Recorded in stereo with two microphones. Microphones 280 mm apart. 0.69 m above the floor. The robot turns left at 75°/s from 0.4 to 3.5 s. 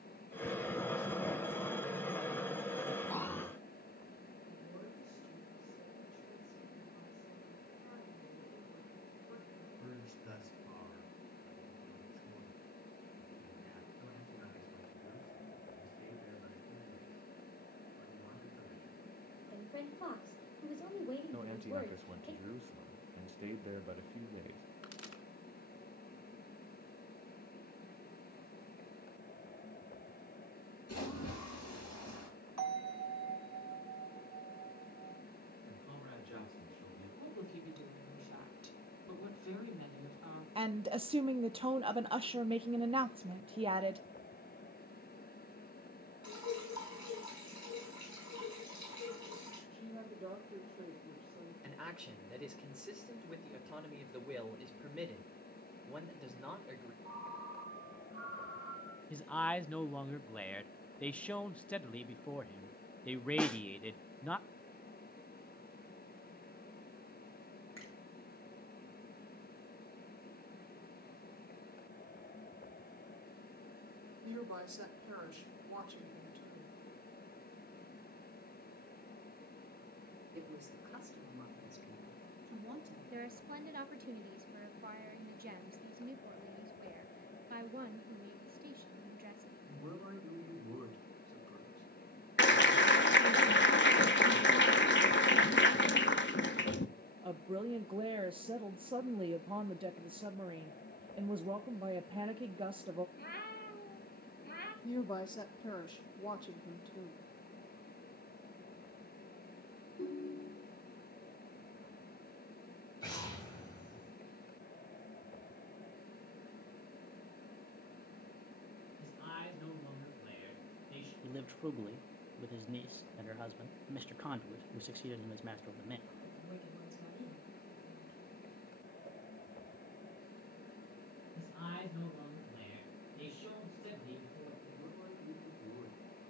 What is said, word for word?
Bridge thus far, uh, with no choice. Now, don't answer that next question first. You stay there, let it marinate. Are you on to thirty? Then Friend Fox, who was only waiting So for his word, Antiochus went to picked. Jerusalem and stayed there but a few days. And Comrade Jackson, Sylvia, what will he be doing, in fact? For what very many of our... And assuming the tone of an usher making an announcement, he added, She had the doctorate trait which some... An action that is consistent with the autonomy of the will is permitted. One that does not agree... His eyes no longer glared. They shone steadily before him. They radiated, not... Nearby sat Parrish, watching him turn. It was the custom among his people to wanton. There are splendid opportunities for acquiring the gems these Newport ladies wear by one who may be stationed in dressing. Well I knew you would, said Purvis. A brilliant glare settled suddenly upon the deck of the submarine, and was welcomed by a panicky gust of... Nearby sat Parrish, watching him turn. His eyes no longer glared. They sh- he lived frugally with his niece and her husband, Mister Conduit, who succeeded him as master of the mint. The wicked one's money. His eyes no longer glared. They shone steadily before him. Well I knew you would,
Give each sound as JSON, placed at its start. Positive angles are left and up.
{"t": 4.4, "sound": "a woman speaking", "side_deg": 65, "distance_m": 8.0}
{"t": 9.8, "sound": "a man speaking", "side_deg": -65, "distance_m": 3.5}
{"t": 14.0, "sound": "a man speaking", "side_deg": 55, "distance_m": 8.5}
{"t": 19.5, "sound": "a woman speaking", "side_deg": 15, "distance_m": 3.5}
{"t": 21.3, "sound": "a man speaking", "side_deg": -20, "distance_m": 0.8}
{"t": 24.8, "sound": "a pop", "side_deg": 55, "distance_m": 1.9}
{"t": 30.9, "sound": "a splash", "side_deg": 60, "distance_m": 5.5}
{"t": 32.6, "sound": "a bell", "side_deg": -75, "distance_m": 3.0}
{"t": 35.6, "sound": "a man speaking", "side_deg": 50, "distance_m": 9.0}
{"t": 37.2, "sound": "a woman speaking", "side_deg": 75, "distance_m": 3.5}
{"t": 40.5, "sound": "a woman speaking", "side_deg": -20, "distance_m": 0.6}
{"t": 46.2, "sound": "dripping", "side_deg": 75, "distance_m": 6.5}
{"t": 49.7, "sound": "a woman speaking", "side_deg": -20, "distance_m": 3.0}
{"t": 51.6, "sound": "a man speaking", "side_deg": 0, "distance_m": 2.5}
{"t": 57.0, "sound": "a ringtone", "side_deg": 60, "distance_m": 9.5}
{"t": 59.1, "sound": "a man speaking", "side_deg": 5, "distance_m": 0.6}
{"t": 63.4, "sound": "a snare drum", "side_deg": 5, "distance_m": 1.0}
{"t": 67.8, "sound": "a finger snap", "side_deg": 50, "distance_m": 6.0}
{"t": 74.2, "sound": "a woman speaking", "side_deg": -75, "distance_m": 4.0}
{"t": 80.3, "sound": "a woman speaking", "side_deg": -40, "distance_m": 4.5}
{"t": 83.1, "sound": "a woman speaking", "side_deg": -35, "distance_m": 1.1}
{"t": 89.7, "sound": "a man speaking", "side_deg": -60, "distance_m": 5.0}
{"t": 92.4, "sound": "a clap", "side_deg": 40, "distance_m": 0.9}
{"t": 97.2, "sound": "a woman speaking", "side_deg": -20, "distance_m": 0.6}
{"t": 103.2, "sound": "a cat meowing", "side_deg": 35, "distance_m": 1.6}
{"t": 104.8, "sound": "a woman speaking", "side_deg": 15, "distance_m": 1.0}
{"t": 110.0, "sound": "a ringtone", "side_deg": 40, "distance_m": 4.5}
{"t": 113.0, "sound": "an explosion", "side_deg": 15, "distance_m": 3.5}
{"t": 119.0, "sound": "a man speaking", "side_deg": 60, "distance_m": 9.5}
{"t": 121.2, "sound": "a man speaking", "side_deg": -5, "distance_m": 0.7}
{"t": 126.1, "sound": "a woman speaking", "side_deg": 70, "distance_m": 8.0}
{"t": 129.1, "sound": "a pop", "side_deg": -55, "distance_m": 3.5}
{"t": 131.3, "sound": "a man speaking", "side_deg": 70, "distance_m": 8.5}
{"t": 134.6, "sound": "a man speaking", "side_deg": 75, "distance_m": 3.0}